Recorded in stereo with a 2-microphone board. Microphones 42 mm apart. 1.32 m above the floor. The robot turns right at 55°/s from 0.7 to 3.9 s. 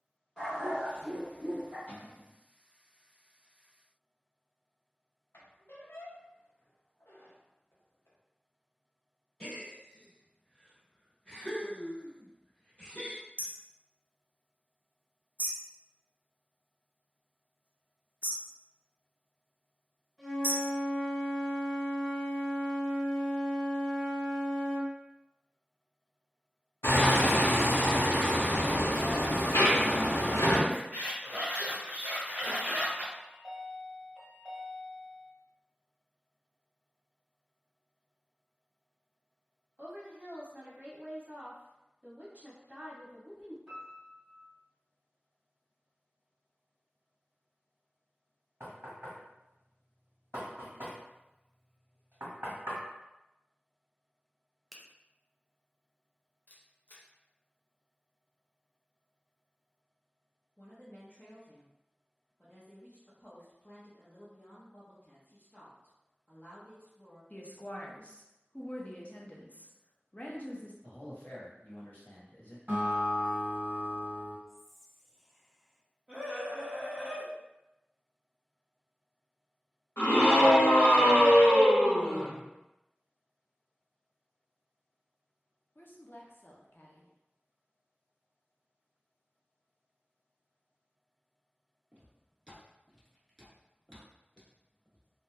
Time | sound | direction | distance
0.4 | a dog barking | 160° left | 1.2 m
1.9 | a cupboard door | 35° left (ahead or behind) | 1.0 m
5.3 | a squeak | 75° left (ahead or behind) | 0.7 m
9.4 | a gasp | 25° left (ahead or behind) | 1.3 m
13.4 | hammering | 50° right (ahead or behind) | 0.5 m
20.2 | a flute | 10° left (ahead or behind) | 1.6 m
26.8 | hammering | 85° left | 0.9 m
30.7 | a squeak | 40° right (ahead or behind) | 1.2 m
33.1 | a chime | centre (ahead or behind) | 1.5 m
39.8 | a woman speaking | 40° right (ahead or behind) | 1.2 m
43.7 | a piano | 5° right (ahead or behind) | 1.7 m
48.6 | knocking | 70° right (ahead or behind) | 1.4 m
54.7 | a finger snap | 10° right (ahead or behind) | 0.5 m
56.5 | a camera shutter | 40° left (ahead or behind) | 0.7 m
60.6 | a woman speaking | 40° left (ahead or behind) | 0.7 m
67.3 | a woman speaking | 35° left (ahead or behind) | 0.6 m
70.8 | a man speaking | 40° left (ahead or behind) | 1.0 m
72.7 | a guitar | 40° right (ahead or behind) | 1.3 m
74.5 | whispering | 5° left (ahead or behind) | 0.7 m
76.1 | a scream | 30° right (ahead or behind) | 0.9 m
80.0 | a scream | 70° left (ahead or behind) | 0.9 m
85.8 | a woman speaking | 55° left (ahead or behind) | 0.6 m
91.9 | footsteps | 25° right (ahead or behind) | 1.4 m